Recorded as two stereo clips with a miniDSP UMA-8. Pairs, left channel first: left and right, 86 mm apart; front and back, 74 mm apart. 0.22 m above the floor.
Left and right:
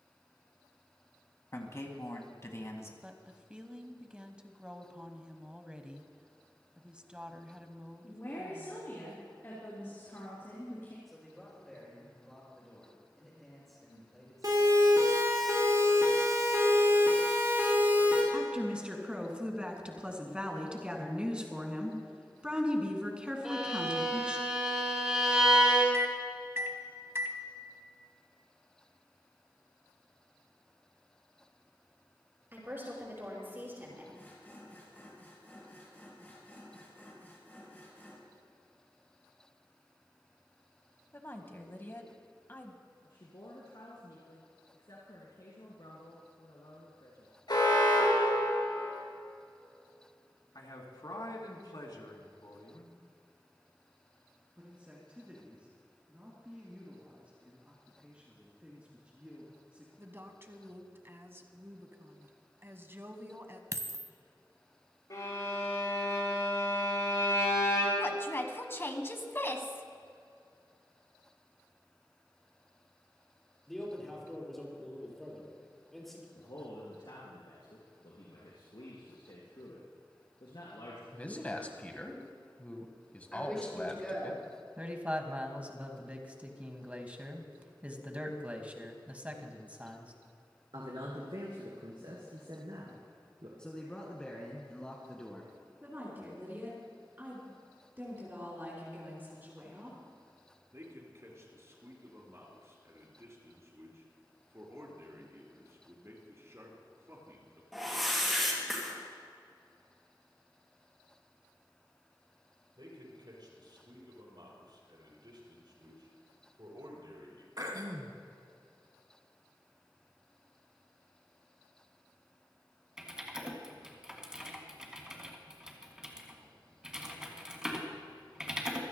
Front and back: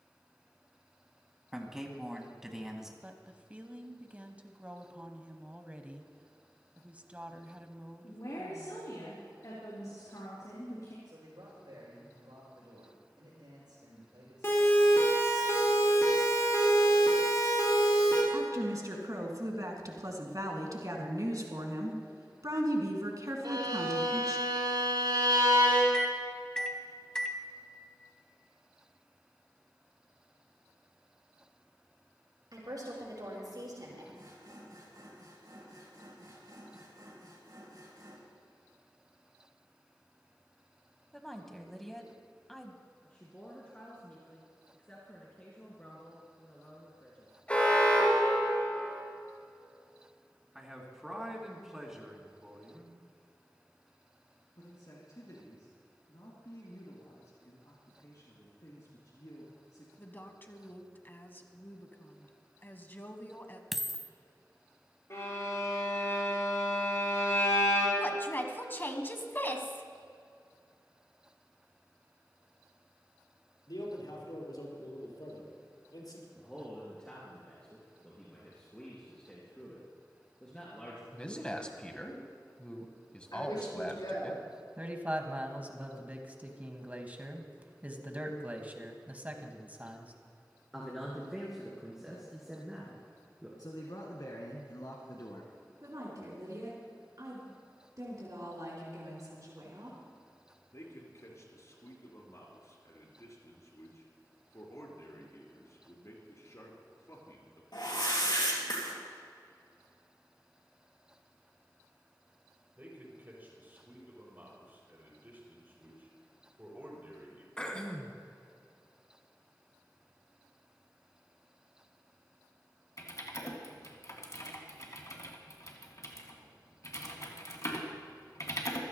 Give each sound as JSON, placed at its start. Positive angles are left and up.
{"t": 1.5, "sound": "a man speaking", "azimuth_deg": 100, "distance_m": 1.9}
{"t": 3.0, "sound": "a woman speaking", "azimuth_deg": -150, "distance_m": 1.1}
{"t": 8.0, "sound": "a woman speaking", "azimuth_deg": 30, "distance_m": 3.5}
{"t": 11.1, "sound": "a man speaking", "azimuth_deg": 175, "distance_m": 6.5}
{"t": 14.4, "sound": "a siren", "azimuth_deg": -50, "distance_m": 4.5}
{"t": 18.3, "sound": "a woman speaking", "azimuth_deg": -165, "distance_m": 2.5}
{"t": 23.4, "sound": "a violin", "azimuth_deg": -170, "distance_m": 6.5}
{"t": 25.9, "sound": "a microwave", "azimuth_deg": -75, "distance_m": 1.3}
{"t": 32.5, "sound": "a woman speaking", "azimuth_deg": -155, "distance_m": 6.0}
{"t": 34.1, "sound": "sawing", "azimuth_deg": 155, "distance_m": 3.5}
{"t": 41.1, "sound": "a woman speaking", "azimuth_deg": 80, "distance_m": 1.4}
{"t": 43.0, "sound": "a woman speaking", "azimuth_deg": 70, "distance_m": 2.5}
{"t": 47.5, "sound": "an alarm", "azimuth_deg": 70, "distance_m": 4.0}
{"t": 50.5, "sound": "a man speaking", "azimuth_deg": 100, "distance_m": 2.5}
{"t": 54.5, "sound": "a man speaking", "azimuth_deg": -20, "distance_m": 3.0}
{"t": 60.0, "sound": "a woman speaking", "azimuth_deg": -45, "distance_m": 1.3}
{"t": 63.7, "sound": "a dropped coin", "azimuth_deg": -95, "distance_m": 0.7}
{"t": 65.1, "sound": "a violin", "azimuth_deg": 45, "distance_m": 5.5}
{"t": 68.0, "sound": "a woman speaking", "azimuth_deg": 45, "distance_m": 1.3}
{"t": 73.7, "sound": "a man speaking", "azimuth_deg": 5, "distance_m": 5.0}
{"t": 76.3, "sound": "a man speaking", "azimuth_deg": 80, "distance_m": 3.0}
{"t": 81.1, "sound": "a man speaking", "azimuth_deg": 50, "distance_m": 1.3}
{"t": 83.3, "sound": "a woman speaking", "azimuth_deg": 10, "distance_m": 4.5}
{"t": 84.8, "sound": "a man speaking", "azimuth_deg": -140, "distance_m": 1.5}
{"t": 90.7, "sound": "a man speaking", "azimuth_deg": -95, "distance_m": 2.5}
{"t": 93.6, "sound": "a man speaking", "azimuth_deg": 15, "distance_m": 1.9}
{"t": 95.8, "sound": "a woman speaking", "azimuth_deg": -155, "distance_m": 3.5}
{"t": 100.7, "sound": "a man speaking", "azimuth_deg": -40, "distance_m": 4.0}
{"t": 107.7, "sound": "a whoosh", "azimuth_deg": 0, "distance_m": 3.5}
{"t": 112.8, "sound": "a man speaking", "azimuth_deg": -115, "distance_m": 6.0}
{"t": 117.6, "sound": "throat clearing", "azimuth_deg": -75, "distance_m": 1.6}
{"t": 123.0, "sound": "typing on a keyboard", "azimuth_deg": -10, "distance_m": 2.0}